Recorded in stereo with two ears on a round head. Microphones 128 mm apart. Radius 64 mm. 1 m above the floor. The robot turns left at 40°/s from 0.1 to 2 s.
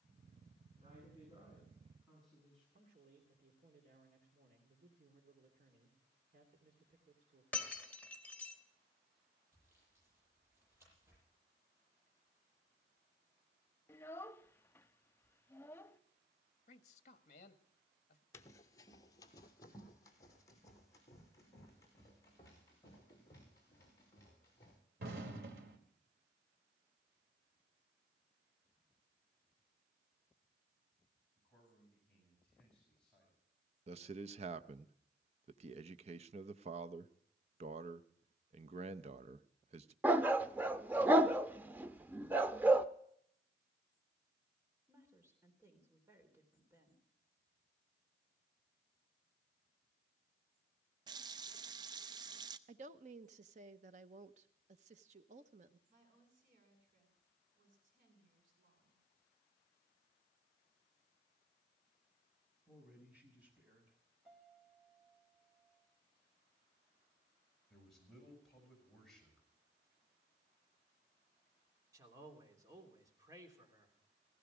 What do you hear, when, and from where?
0.8 s a woman speaking: 135° right, 7.5 m; by 2.6 s 175° left, 7.5 m
2.7 s a man speaking: 65° right (ahead or behind), 2.5 m
7.5 s breaking glass: 10° left (ahead or behind), 2 m
9.5 s sawing: 20° right (ahead or behind), 9.5 m
13.9 s a child speaking: 15° left (ahead or behind), 0.6 m
16.7 s a man speaking: 55° left (ahead or behind), 1.5 m
18.3 s running footsteps: 20° left (ahead or behind), 1.0 m
25.0 s an explosion: 80° right, 2.5 m
31.4 s a man speaking: 5° left (ahead or behind), 7 m
33.9 s a man speaking: 45° right (ahead or behind), 0.7 m
40.0 s a dog barking: 15° right (ahead or behind), 0.6 m
44.9 s a woman speaking: 20° right (ahead or behind), 3.5 m
51.1 s a running tap: 30° right (ahead or behind), 0.7 m
52.7 s a woman speaking: 50° right (ahead or behind), 0.9 m
55.9 s a woman speaking: 60° right (ahead or behind), 8.5 m
62.7 s a man speaking: 10° right (ahead or behind), 6.5 m
64.2 s a piano: centre (ahead or behind), 2.5 m
67.7 s a man speaking: 5° left (ahead or behind), 7 m
71.9 s a man speaking: 25° right (ahead or behind), 3 m